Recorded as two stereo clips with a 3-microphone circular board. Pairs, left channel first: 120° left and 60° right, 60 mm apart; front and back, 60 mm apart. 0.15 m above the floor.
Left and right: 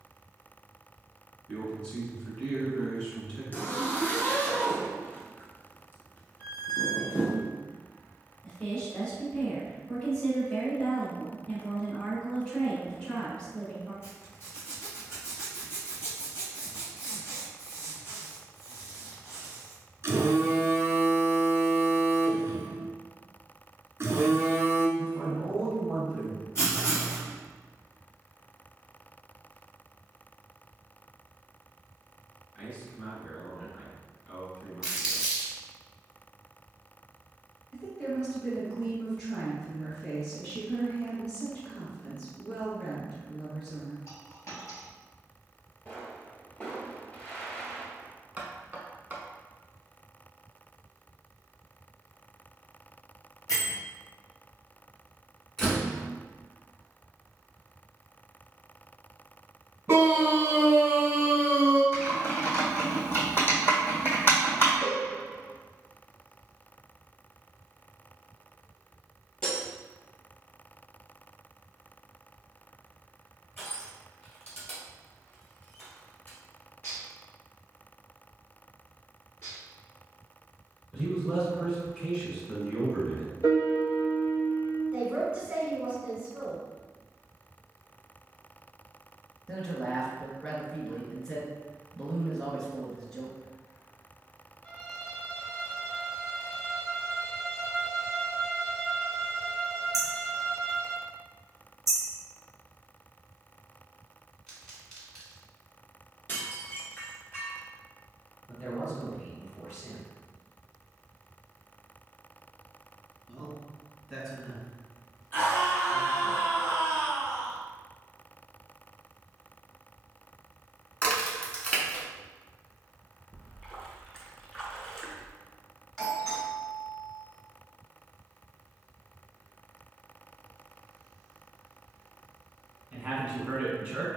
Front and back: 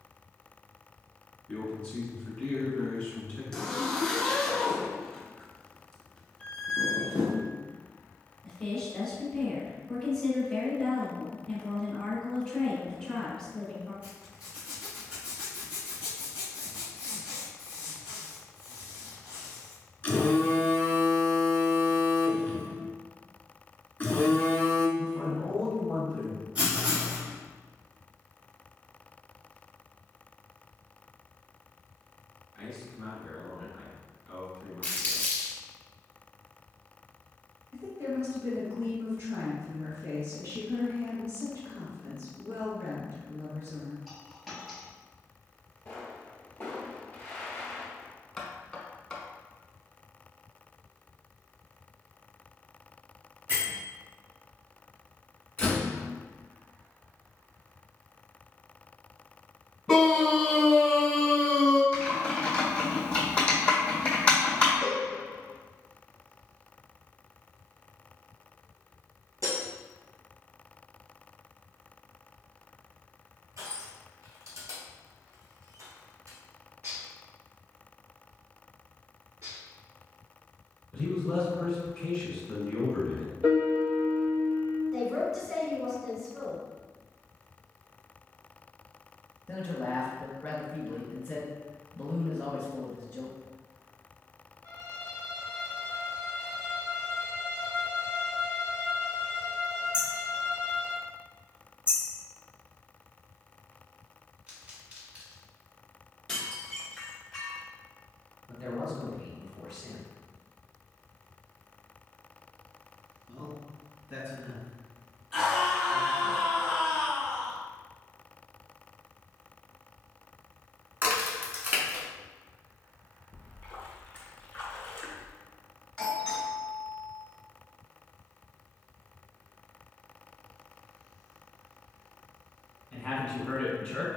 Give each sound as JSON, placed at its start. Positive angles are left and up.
{"t": 1.5, "sound": "a man speaking", "azimuth_deg": 55, "distance_m": 1.7}
{"t": 3.5, "sound": "a zipper", "azimuth_deg": 75, "distance_m": 0.8}
{"t": 6.4, "sound": "a squeak", "azimuth_deg": 70, "distance_m": 1.3}
{"t": 8.4, "sound": "a woman speaking", "azimuth_deg": 60, "distance_m": 1.6}
{"t": 14.0, "sound": "a zipper", "azimuth_deg": 120, "distance_m": 1.7}
{"t": 20.0, "sound": "a phone buzzing", "azimuth_deg": -50, "distance_m": 0.7}
{"t": 25.0, "sound": "a man speaking", "azimuth_deg": 15, "distance_m": 1.1}
{"t": 26.6, "sound": "writing", "azimuth_deg": 125, "distance_m": 1.8}
{"t": 32.5, "sound": "a man speaking", "azimuth_deg": 80, "distance_m": 1.3}
{"t": 34.8, "sound": "crumpling", "azimuth_deg": 15, "distance_m": 1.8}
{"t": 37.7, "sound": "a woman speaking", "azimuth_deg": 175, "distance_m": 1.8}
{"t": 44.1, "sound": "a dropped coin", "azimuth_deg": 85, "distance_m": 1.1}
{"t": 45.9, "sound": "a pop", "azimuth_deg": 55, "distance_m": 1.2}
{"t": 48.4, "sound": "knocking", "azimuth_deg": -65, "distance_m": 0.9}
{"t": 53.5, "sound": "a bell", "azimuth_deg": 120, "distance_m": 1.5}
{"t": 55.6, "sound": "a door slam", "azimuth_deg": 45, "distance_m": 1.0}
{"t": 59.9, "sound": "a scream", "azimuth_deg": -70, "distance_m": 1.2}
{"t": 61.9, "sound": "typing on a keyboard", "azimuth_deg": 65, "distance_m": 1.4}
{"t": 64.8, "sound": "a cowbell", "azimuth_deg": 145, "distance_m": 1.2}
{"t": 69.4, "sound": "breaking glass", "azimuth_deg": -175, "distance_m": 1.4}
{"t": 73.6, "sound": "crushing", "azimuth_deg": 175, "distance_m": 1.5}
{"t": 76.8, "sound": "dishes clattering", "azimuth_deg": 155, "distance_m": 1.8}
{"t": 80.9, "sound": "a man speaking", "azimuth_deg": 40, "distance_m": 1.4}
{"t": 83.4, "sound": "a piano", "azimuth_deg": 120, "distance_m": 1.2}
{"t": 84.9, "sound": "a woman speaking", "azimuth_deg": -90, "distance_m": 1.0}
{"t": 89.5, "sound": "a man speaking", "azimuth_deg": 45, "distance_m": 1.9}
{"t": 94.6, "sound": "a violin", "azimuth_deg": 165, "distance_m": 2.0}
{"t": 99.9, "sound": "hammering", "azimuth_deg": -135, "distance_m": 1.1}
{"t": 104.5, "sound": "a pop", "azimuth_deg": 180, "distance_m": 1.5}
{"t": 106.3, "sound": "dishes clattering", "azimuth_deg": 80, "distance_m": 1.4}
{"t": 108.5, "sound": "a man speaking", "azimuth_deg": 85, "distance_m": 1.8}
{"t": 113.3, "sound": "a man speaking", "azimuth_deg": -160, "distance_m": 1.5}
{"t": 115.3, "sound": "a scream", "azimuth_deg": 85, "distance_m": 1.8}
{"t": 121.0, "sound": "a crack", "azimuth_deg": 165, "distance_m": 0.9}
{"t": 123.3, "sound": "a splash", "azimuth_deg": 40, "distance_m": 0.8}
{"t": 126.0, "sound": "a doorbell", "azimuth_deg": 65, "distance_m": 1.9}
{"t": 132.9, "sound": "a man speaking", "azimuth_deg": -25, "distance_m": 1.1}